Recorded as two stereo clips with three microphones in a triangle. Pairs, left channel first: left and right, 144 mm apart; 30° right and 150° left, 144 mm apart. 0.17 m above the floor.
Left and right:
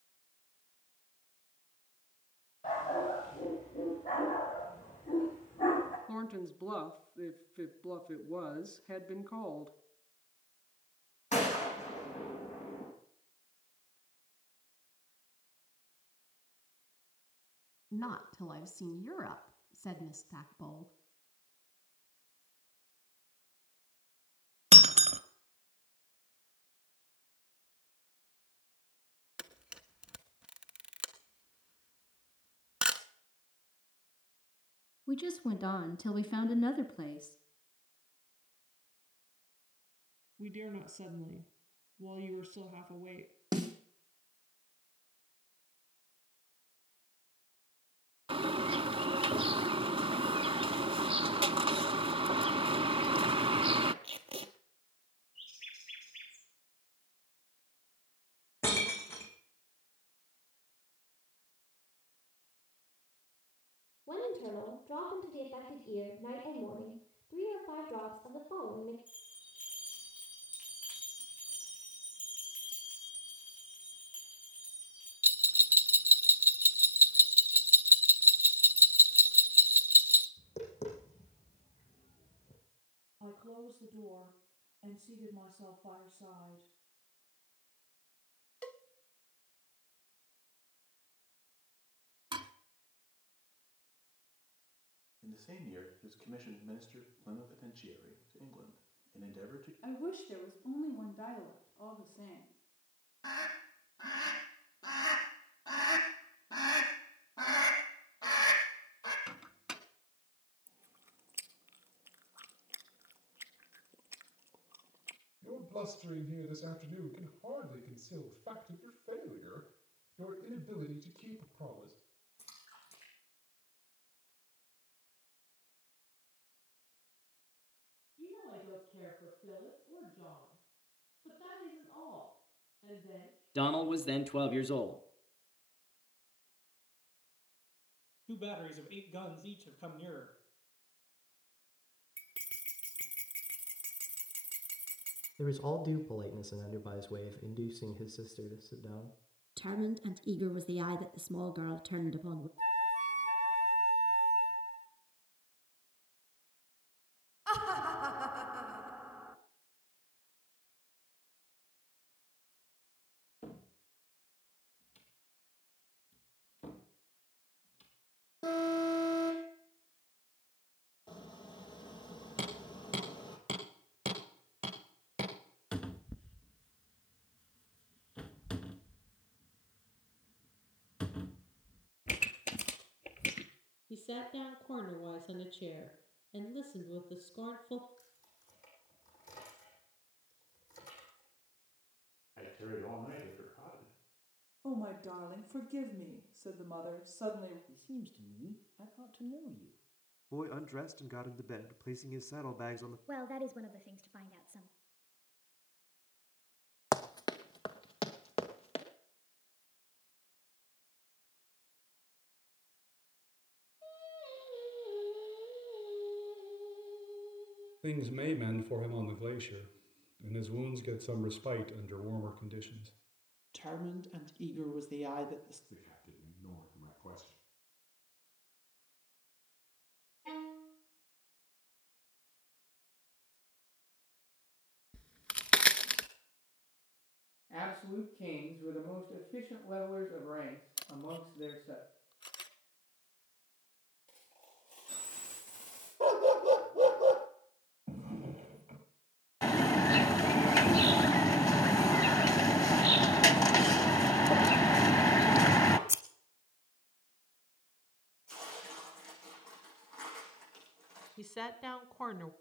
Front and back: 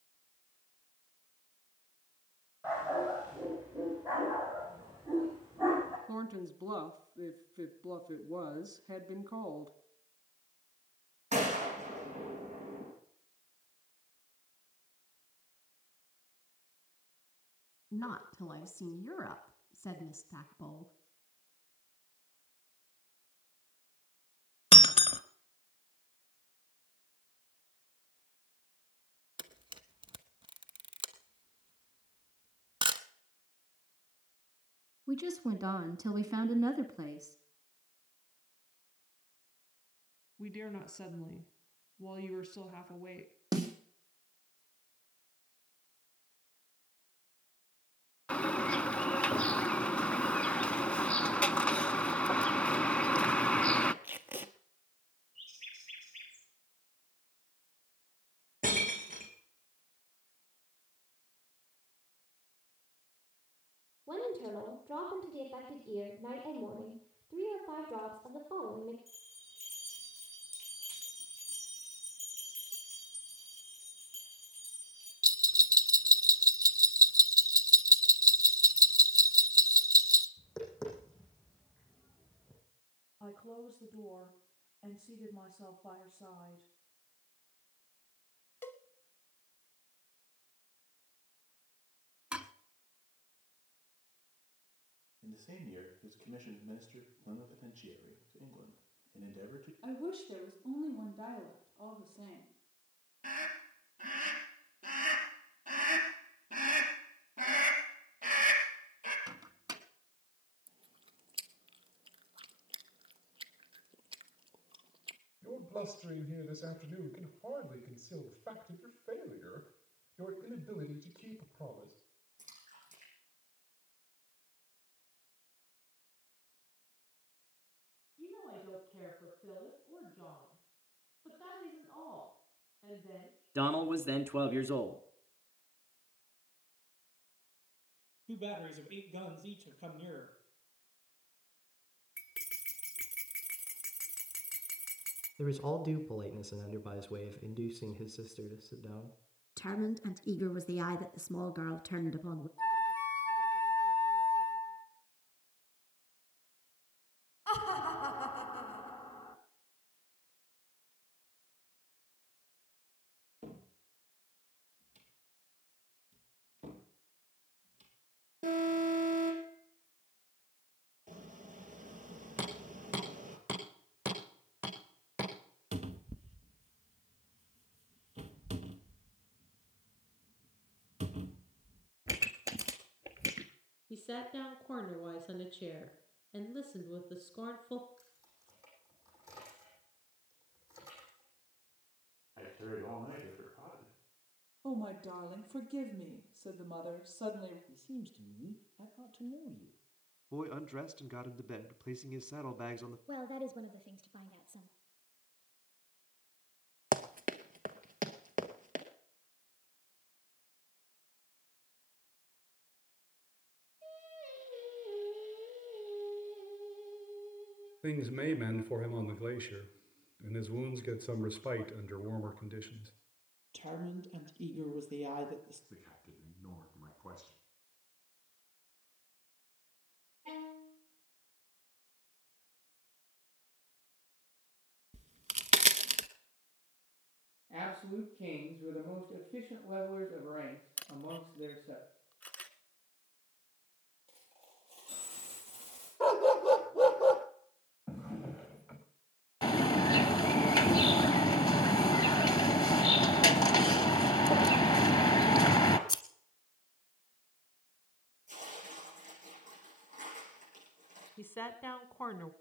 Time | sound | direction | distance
2.6 | a dog barking | 70° left | 9.5 m
6.1 | a woman speaking | 165° left | 1.7 m
11.3 | a gunshot | 120° left | 7 m
17.9 | a woman speaking | 30° left | 1.4 m
24.7 | breaking glass | 70° right | 0.8 m
29.4 | a camera shutter | 170° right | 0.8 m
35.1 | a woman speaking | 110° left | 1.4 m
40.4 | a woman speaking | 115° right | 2.5 m
43.5 | a snare drum | 150° right | 3 m
48.3 | a bird | 110° right | 0.6 m
54.0 | tape being pulled | 135° right | 0.9 m
55.4 | a bird | 120° left | 8.5 m
58.6 | breaking glass | 160° left | 3.5 m
64.1 | a woman speaking | 75° left | 4.5 m
69.1 | a bell | 170° right | 6 m
75.2 | a bell | 155° right | 0.7 m
80.4 | tapping | 55° left | 10 m
83.2 | a woman speaking | 125° right | 4.5 m
88.6 | a cowbell | 20° left | 0.8 m
92.3 | dishes clattering | 130° right | 1.0 m
95.2 | a man speaking | 175° left | 7 m
99.8 | a woman speaking | 100° left | 8 m
103.2 | a scream | 150° left | 4.5 m
109.3 | a microwave | 170° right | 1.0 m
110.7 | chewing | 160° right | 0.6 m
115.4 | a man speaking | 130° right | 7.5 m
122.4 | a splash | 130° left | 7 m
128.2 | a woman speaking | 65° left | 7.5 m
133.6 | a man speaking | 85° left | 1.5 m
138.3 | a man speaking | 125° left | 4.5 m
142.2 | cutlery clinking | 125° right | 1.4 m
145.4 | a man speaking | 60° left | 1.6 m
149.6 | a woman speaking | 90° right | 1.8 m
152.6 | a flute | 110° right | 2.0 m
157.5 | laughter | straight ahead | 1.2 m
163.4 | a cupboard door | 120° left | 2.5 m
168.4 | an alarm | 150° left | 5 m
171.1 | a squeak | 140° left | 1.9 m
172.4 | hammering | 135° right | 5.5 m
175.7 | a cupboard door | 170° left | 0.7 m
182.1 | a pop | 90° left | 1.2 m
183.9 | a woman speaking | 55° left | 5 m
188.0 | keys jangling | 80° left | 6 m
192.4 | a man speaking | 90° left | 9.5 m
194.6 | a woman speaking | 160° right | 6 m
197.7 | a man speaking | 170° right | 4 m
200.3 | a man speaking | 80° left | 1.3 m
203.1 | a woman speaking | 165° right | 2.5 m
206.9 | running footsteps | 155° left | 0.9 m
213.8 | singing | 140° left | 4 m
217.8 | a man speaking | 135° right | 3.5 m
223.5 | a woman speaking | 175° right | 4.5 m
225.7 | a man speaking | 60° left | 8 m
230.2 | a violin | 175° right | 9.5 m
234.9 | a crack | 170° left | 0.7 m
237.5 | a man speaking | 110° left | 6 m
240.8 | a camera shutter | 45° left | 0.9 m
244.1 | a dropped coin | 105° left | 9 m
246.0 | a dog barking | 120° right | 1.8 m
247.9 | a drawer | 125° right | 4 m
249.4 | a bird | 25° left | 1.1 m
255.9 | scissors | 35° right | 1.2 m
258.3 | tearing paper | 175° left | 7.5 m
261.2 | a woman speaking | 10° left | 1.1 m